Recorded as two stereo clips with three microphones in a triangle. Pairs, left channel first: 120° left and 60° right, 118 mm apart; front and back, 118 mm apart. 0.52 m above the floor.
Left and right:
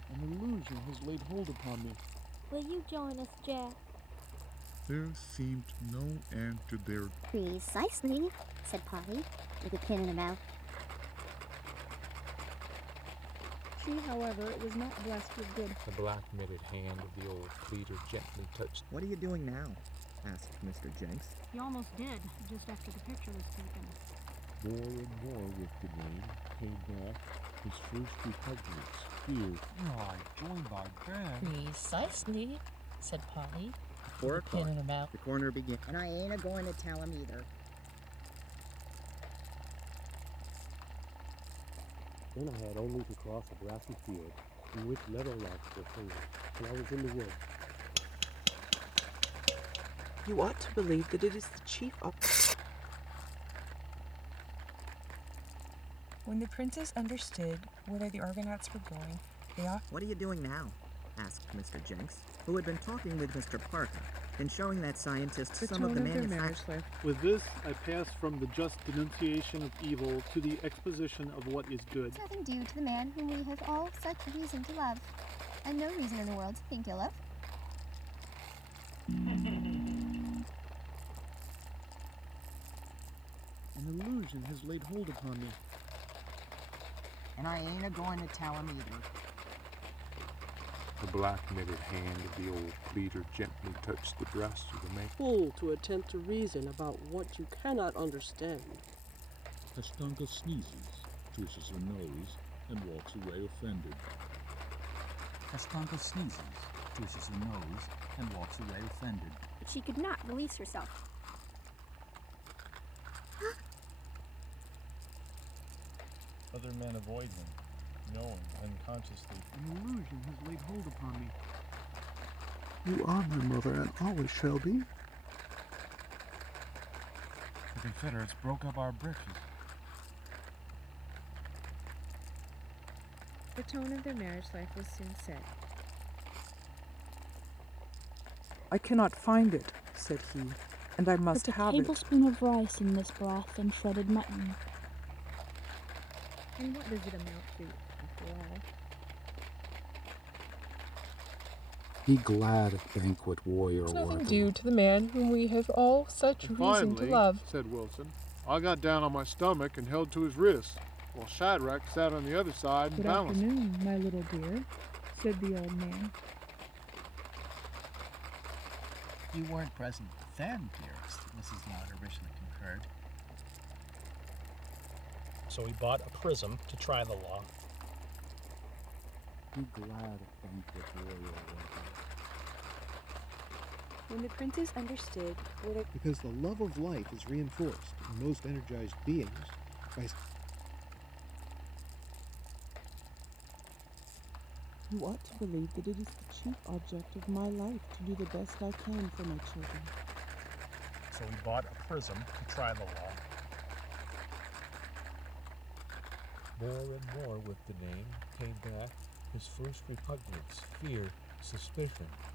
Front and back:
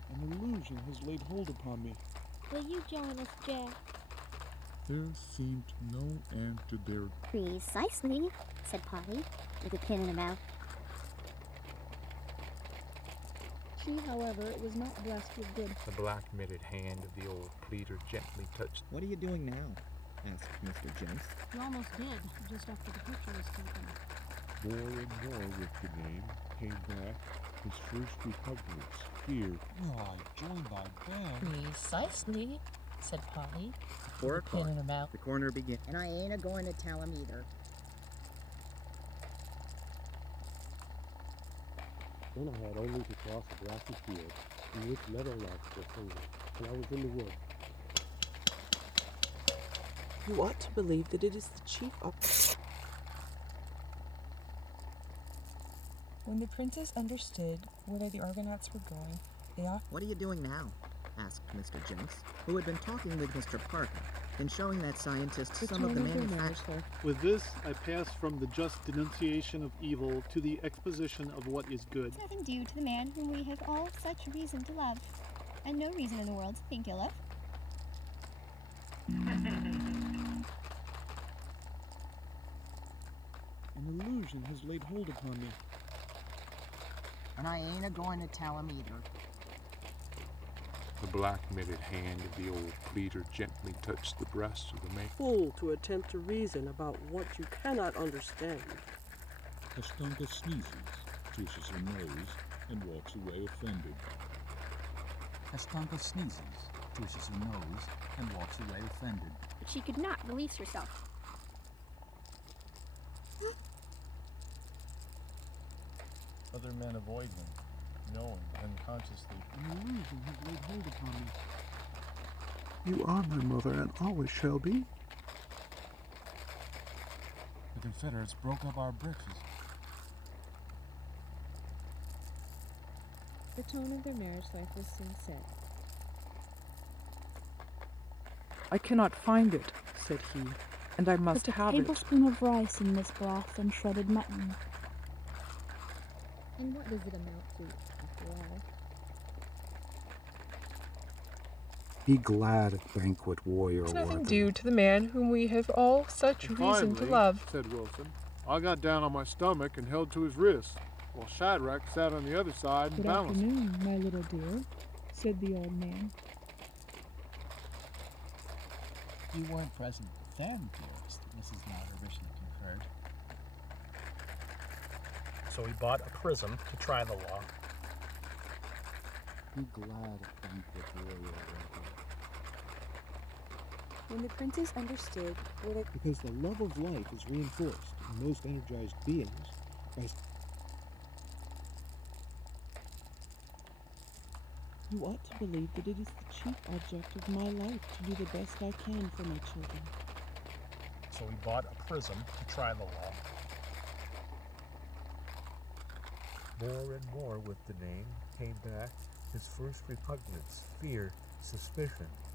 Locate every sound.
0.1 s a man speaking: 15° right
2.5 s a woman speaking: 15° left
4.9 s a man speaking: 35° left
7.3 s a woman speaking: 35° right
13.8 s a woman speaking: 55° left
15.9 s a man speaking: 70° right
18.9 s a man speaking: straight ahead
21.5 s a woman speaking: 45° left
24.6 s a man speaking: 80° left
29.7 s a man speaking: 10° left
31.4 s a woman speaking: 40° right
34.1 s a man speaking: 65° left
35.9 s a woman speaking: 60° left
42.4 s a man speaking: 50° left
48.0 s tapping: 45° right
50.3 s a woman speaking: 160° right
52.2 s tearing paper: 155° right
56.3 s a woman speaking: 30° left
59.9 s a man speaking: 55° left
65.6 s a woman speaking: 30° left
67.0 s a man speaking: 70° left
72.1 s a woman speaking: straight ahead
79.1 s laughter: 100° left
83.8 s a man speaking: 15° right
87.4 s a woman speaking: 60° left
91.0 s a man speaking: 95° right
95.2 s a woman speaking: 55° right
99.8 s a man speaking: 15° right
105.5 s a man speaking: 60° left
109.6 s a woman speaking: 130° left
113.4 s a gasp: 25° left
116.5 s a man speaking: 40° right
119.5 s a man speaking: 20° left
122.8 s a man speaking: 135° left
127.8 s a man speaking: 135° right
133.6 s a woman speaking: 30° left
138.7 s a woman speaking: 125° left
141.3 s a woman speaking: 70° left
146.6 s a woman speaking: 45° left
152.1 s a man speaking: 125° left
153.9 s a woman speaking: 85° left
156.4 s a man speaking: 130° right
163.0 s a woman speaking: 15° left
169.3 s a man speaking: 25° left
175.5 s a man speaking: 65° right
179.6 s a man speaking: 55° left
184.1 s a woman speaking: 45° left
185.9 s a man speaking: 25° left
194.9 s a woman speaking: 5° right
201.1 s a man speaking: 60° left
206.6 s a man speaking: 120° left